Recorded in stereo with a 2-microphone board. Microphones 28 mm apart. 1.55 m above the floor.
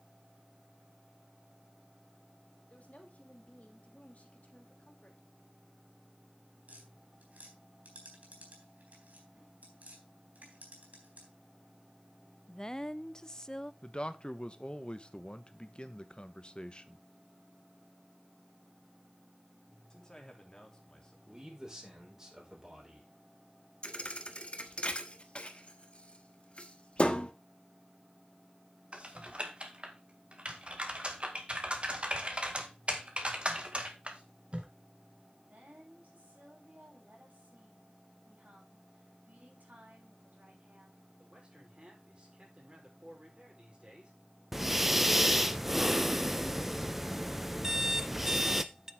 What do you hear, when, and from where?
2.7 s a woman speaking: 60° left (ahead or behind), 2.5 m
6.7 s tapping: 65° right (ahead or behind), 3.5 m
12.5 s a woman speaking: 25° left (ahead or behind), 0.5 m
13.8 s a man speaking: 35° left (ahead or behind), 1.1 m
19.9 s a man speaking: 25° left (ahead or behind), 3 m
21.3 s a man speaking: 25° right (ahead or behind), 5 m
23.8 s a thud: 45° left (ahead or behind), 1.3 m
28.9 s typing on a keyboard: 45° right (ahead or behind), 2.0 m
35.4 s a woman speaking: 80° right, 6.5 m
41.2 s a man speaking: 40° right (ahead or behind), 6 m
44.5 s breathing: 10° right (ahead or behind), 0.6 m
47.6 s an alarm clock: 20° right (ahead or behind), 0.8 m